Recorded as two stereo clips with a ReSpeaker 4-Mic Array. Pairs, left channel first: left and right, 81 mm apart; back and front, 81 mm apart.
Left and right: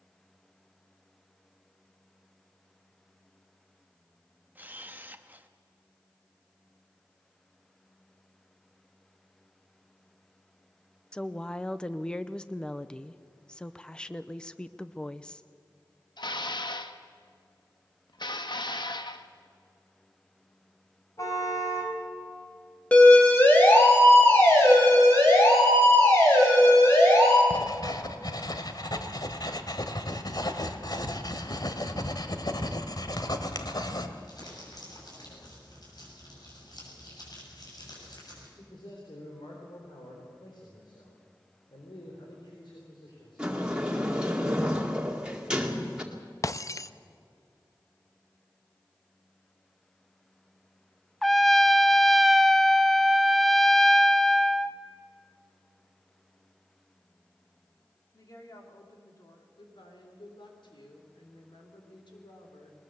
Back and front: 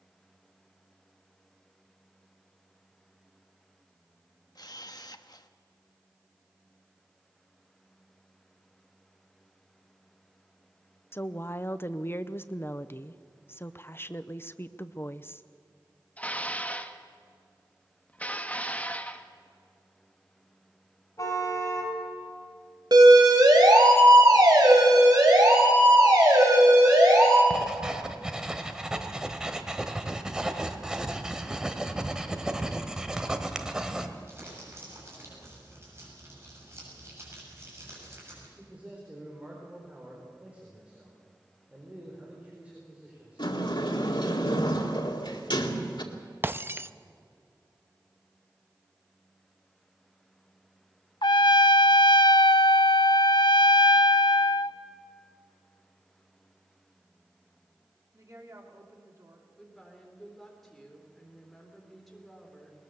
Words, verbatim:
So wild and weird was the melody, so passionately sweet the voice. He possessed a remarkable power of placing himself, and knew how to choose his positions. Nigeriab opened the door. Goodbye and good luck to you, and remember Beauty Robber.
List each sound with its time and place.
4.5 s a camera shutter: 155° right, 0.9 m
11.1 s a woman speaking: 160° left, 0.6 m
16.2 s dishes clattering: 110° left, 1.0 m
21.2 s a car horn: 135° left, 4 m
22.9 s a siren: 15° left, 2.5 m; by 27.4 s 40° left, 8.5 m
27.5 s writing: 80° left, 1.5 m
34.2 s crumpling: 55° left, 7 m
38.6 s a man speaking: 75° left, 4 m
43.4 s a sliding door: 170° right, 2 m
46.4 s breaking glass: 55° left, 0.6 m
51.2 s a trumpet: straight behind, 0.6 m
58.1 s a woman speaking: 50° left, 3.5 m
59.6 s a woman speaking: 95° left, 3.5 m